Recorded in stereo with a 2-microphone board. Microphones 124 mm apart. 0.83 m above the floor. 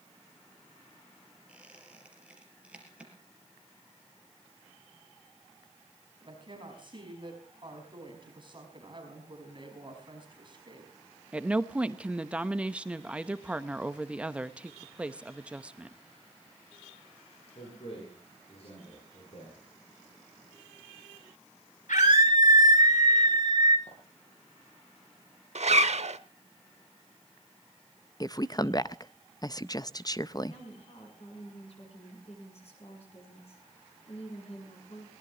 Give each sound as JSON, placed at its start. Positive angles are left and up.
{"t": 1.5, "sound": "a squeak", "side_deg": -10, "distance_m": 4.5}
{"t": 6.2, "sound": "a woman speaking", "side_deg": -40, "distance_m": 5.5}
{"t": 11.3, "sound": "a woman speaking", "side_deg": -10, "distance_m": 0.8}
{"t": 17.6, "sound": "a man speaking", "side_deg": 55, "distance_m": 8.5}
{"t": 21.9, "sound": "a scream", "side_deg": 85, "distance_m": 7.0}
{"t": 23.9, "sound": "a clink", "side_deg": 55, "distance_m": 8.5}
{"t": 25.6, "sound": "a zipper", "side_deg": -65, "distance_m": 0.9}
{"t": 28.2, "sound": "a woman speaking", "side_deg": 30, "distance_m": 0.5}
{"t": 30.5, "sound": "a woman speaking", "side_deg": 55, "distance_m": 8.0}